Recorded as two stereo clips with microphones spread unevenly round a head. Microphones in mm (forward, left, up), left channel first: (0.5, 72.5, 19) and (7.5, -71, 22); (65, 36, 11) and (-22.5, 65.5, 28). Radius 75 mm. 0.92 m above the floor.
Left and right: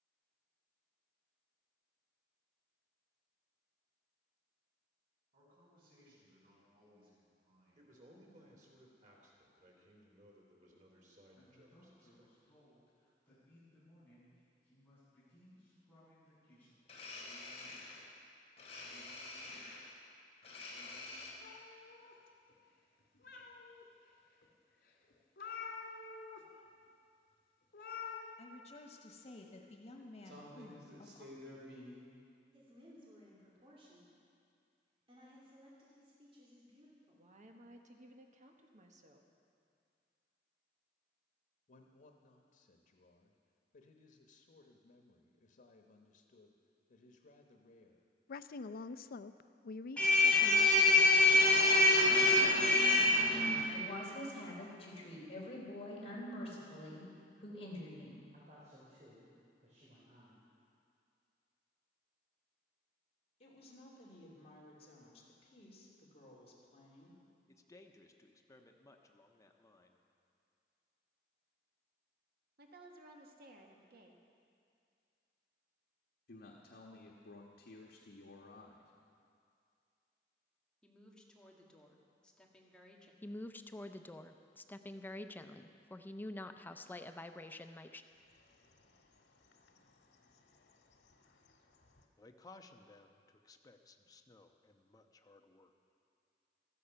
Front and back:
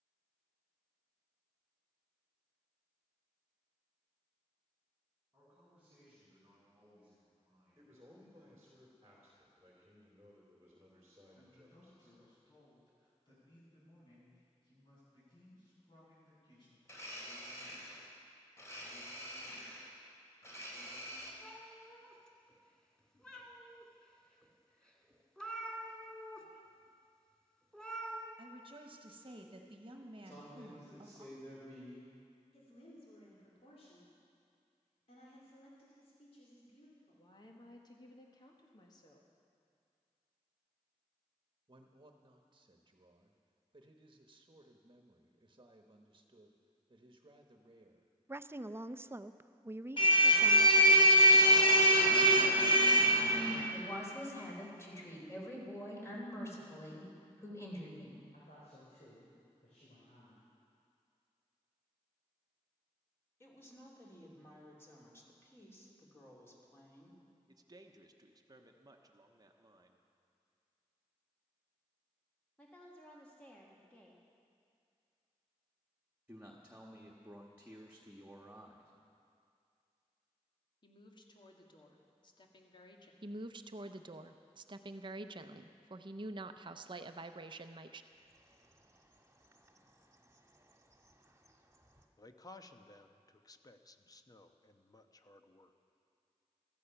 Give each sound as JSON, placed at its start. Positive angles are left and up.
{"t": 5.3, "sound": "a man speaking", "azimuth_deg": -115, "distance_m": 6.0}
{"t": 7.8, "sound": "a man speaking", "azimuth_deg": -125, "distance_m": 3.5}
{"t": 11.3, "sound": "a man speaking", "azimuth_deg": 15, "distance_m": 7.5}
{"t": 16.9, "sound": "a blender", "azimuth_deg": 45, "distance_m": 3.5}
{"t": 21.4, "sound": "a cat meowing", "azimuth_deg": 65, "distance_m": 2.5}
{"t": 28.4, "sound": "a woman speaking", "azimuth_deg": 130, "distance_m": 1.2}
{"t": 30.2, "sound": "a man speaking", "azimuth_deg": -90, "distance_m": 4.5}
{"t": 32.5, "sound": "a woman speaking", "azimuth_deg": -30, "distance_m": 2.5}
{"t": 37.1, "sound": "a woman speaking", "azimuth_deg": -55, "distance_m": 1.5}
{"t": 41.7, "sound": "a man speaking", "azimuth_deg": 120, "distance_m": 1.1}
{"t": 48.3, "sound": "a woman speaking", "azimuth_deg": 90, "distance_m": 0.5}
{"t": 50.0, "sound": "a car horn", "azimuth_deg": 10, "distance_m": 4.0}
{"t": 53.7, "sound": "a woman speaking", "azimuth_deg": 40, "distance_m": 4.0}
{"t": 58.3, "sound": "a man speaking", "azimuth_deg": -45, "distance_m": 3.5}
{"t": 63.4, "sound": "a woman speaking", "azimuth_deg": 45, "distance_m": 3.0}
{"t": 67.5, "sound": "a man speaking", "azimuth_deg": 140, "distance_m": 1.0}
{"t": 72.6, "sound": "a woman speaking", "azimuth_deg": -95, "distance_m": 1.7}
{"t": 76.3, "sound": "a man speaking", "azimuth_deg": 90, "distance_m": 1.3}
{"t": 80.8, "sound": "a woman speaking", "azimuth_deg": 10, "distance_m": 1.8}
{"t": 83.2, "sound": "a woman speaking", "azimuth_deg": 165, "distance_m": 0.6}
{"t": 88.1, "sound": "a bird", "azimuth_deg": 100, "distance_m": 1.4}
{"t": 92.2, "sound": "a man speaking", "azimuth_deg": 25, "distance_m": 0.9}